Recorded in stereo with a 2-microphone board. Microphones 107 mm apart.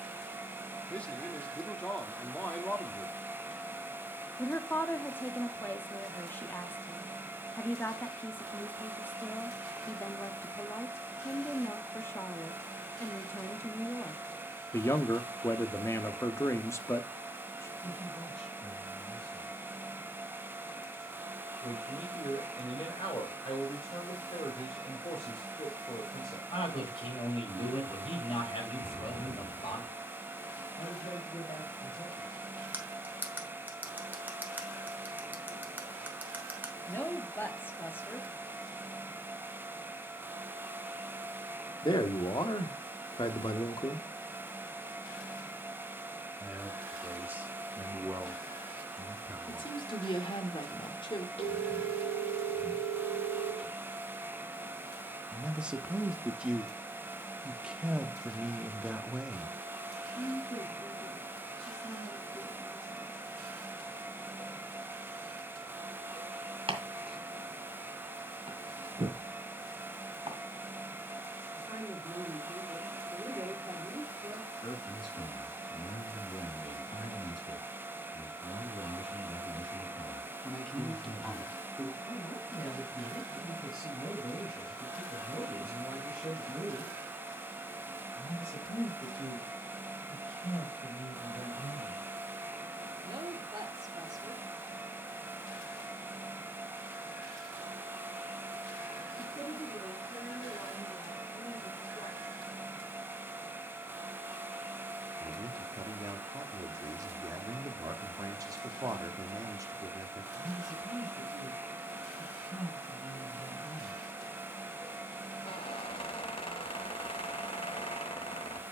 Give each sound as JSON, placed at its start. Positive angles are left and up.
{"t": 0.9, "sound": "a man speaking", "side_deg": 15, "distance_m": 1.3}
{"t": 4.4, "sound": "a woman speaking", "side_deg": 20, "distance_m": 0.6}
{"t": 9.9, "sound": "a woman speaking", "side_deg": 20, "distance_m": 0.6}
{"t": 14.7, "sound": "a man speaking", "side_deg": 25, "distance_m": 0.6}
{"t": 17.8, "sound": "a man speaking", "side_deg": 45, "distance_m": 5.5}
{"t": 21.6, "sound": "a man speaking", "side_deg": 50, "distance_m": 1.8}
{"t": 26.5, "sound": "a man speaking", "side_deg": 55, "distance_m": 3.5}
{"t": 28.8, "sound": "an explosion", "side_deg": 60, "distance_m": 4.0}
{"t": 30.8, "sound": "a man speaking", "side_deg": 70, "distance_m": 3.0}
{"t": 32.7, "sound": "cutlery clinking", "side_deg": -15, "distance_m": 1.2}
{"t": 36.9, "sound": "a woman speaking", "side_deg": 20, "distance_m": 1.0}
{"t": 41.8, "sound": "a man speaking", "side_deg": 45, "distance_m": 0.9}
{"t": 46.4, "sound": "a man speaking", "side_deg": -20, "distance_m": 0.7}
{"t": 49.5, "sound": "a woman speaking", "side_deg": 50, "distance_m": 1.5}
{"t": 51.4, "sound": "a phone ringing", "side_deg": 65, "distance_m": 3.5}
{"t": 55.3, "sound": "a man speaking", "side_deg": -10, "distance_m": 0.6}
{"t": 60.1, "sound": "a woman speaking", "side_deg": 35, "distance_m": 4.0}
{"t": 66.7, "sound": "chopping", "side_deg": -60, "distance_m": 1.8}
{"t": 71.5, "sound": "a man speaking", "side_deg": -25, "distance_m": 1.5}
{"t": 74.6, "sound": "a man speaking", "side_deg": 45, "distance_m": 5.0}
{"t": 80.4, "sound": "a man speaking", "side_deg": 5, "distance_m": 1.6}
{"t": 82.0, "sound": "a man speaking", "side_deg": 40, "distance_m": 3.5}
{"t": 88.2, "sound": "a man speaking", "side_deg": 55, "distance_m": 3.0}
{"t": 93.0, "sound": "a woman speaking", "side_deg": -40, "distance_m": 1.5}
{"t": 99.2, "sound": "a woman speaking", "side_deg": 50, "distance_m": 4.0}
{"t": 105.2, "sound": "a man speaking", "side_deg": -35, "distance_m": 1.1}
{"t": 110.3, "sound": "a man speaking", "side_deg": 0, "distance_m": 3.0}
{"t": 115.5, "sound": "a squeak", "side_deg": 60, "distance_m": 0.6}